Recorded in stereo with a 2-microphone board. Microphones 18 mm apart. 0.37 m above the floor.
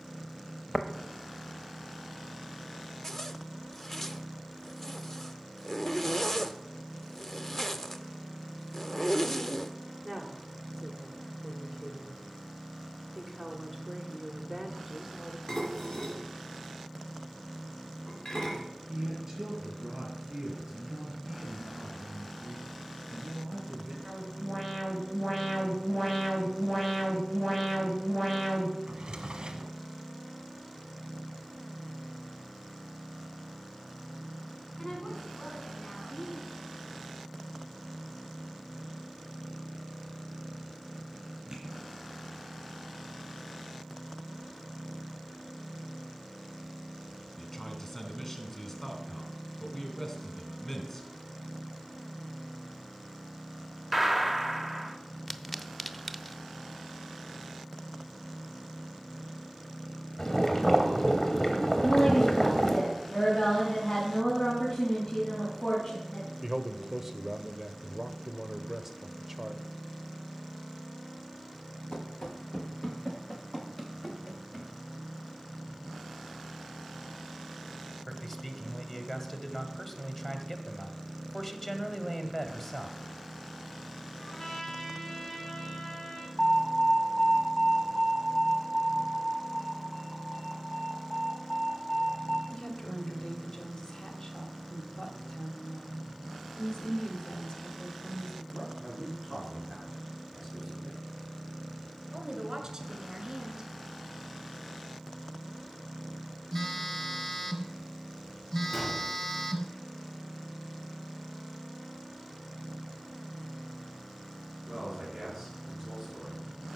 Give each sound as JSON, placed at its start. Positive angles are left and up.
{"t": 0.7, "sound": "tapping", "side_deg": 25, "distance_m": 0.8}
{"t": 3.0, "sound": "a zipper", "side_deg": 20, "distance_m": 0.6}
{"t": 10.0, "sound": "a woman speaking", "side_deg": 5, "distance_m": 1.3}
{"t": 15.5, "sound": "dishes clattering", "side_deg": 65, "distance_m": 3.5}
{"t": 18.9, "sound": "a man speaking", "side_deg": -40, "distance_m": 6.5}
{"t": 24.1, "sound": "an alarm", "side_deg": 30, "distance_m": 4.0}
{"t": 28.9, "sound": "a drawer", "side_deg": -60, "distance_m": 1.1}
{"t": 34.8, "sound": "a woman speaking", "side_deg": 40, "distance_m": 4.5}
{"t": 41.5, "sound": "tapping", "side_deg": -35, "distance_m": 5.5}
{"t": 47.4, "sound": "a man speaking", "side_deg": 20, "distance_m": 1.9}
{"t": 53.9, "sound": "a gunshot", "side_deg": -5, "distance_m": 0.7}
{"t": 55.3, "sound": "a pop", "side_deg": 5, "distance_m": 0.5}
{"t": 60.2, "sound": "boiling", "side_deg": 30, "distance_m": 1.5}
{"t": 61.8, "sound": "a woman speaking", "side_deg": 70, "distance_m": 3.0}
{"t": 66.4, "sound": "a man speaking", "side_deg": -20, "distance_m": 0.8}
{"t": 71.9, "sound": "running footsteps", "side_deg": 65, "distance_m": 1.5}
{"t": 78.1, "sound": "a man speaking", "side_deg": 15, "distance_m": 1.3}
{"t": 84.2, "sound": "a trumpet", "side_deg": 35, "distance_m": 1.7}
{"t": 86.4, "sound": "an alarm", "side_deg": 50, "distance_m": 3.5}
{"t": 92.5, "sound": "a woman speaking", "side_deg": 45, "distance_m": 2.0}
{"t": 98.5, "sound": "a man speaking", "side_deg": 5, "distance_m": 5.5}
{"t": 102.1, "sound": "a woman speaking", "side_deg": -40, "distance_m": 1.8}
{"t": 106.5, "sound": "a phone buzzing", "side_deg": 30, "distance_m": 1.2}
{"t": 108.7, "sound": "a gunshot", "side_deg": 0, "distance_m": 4.5}
{"t": 114.7, "sound": "a man speaking", "side_deg": 0, "distance_m": 5.5}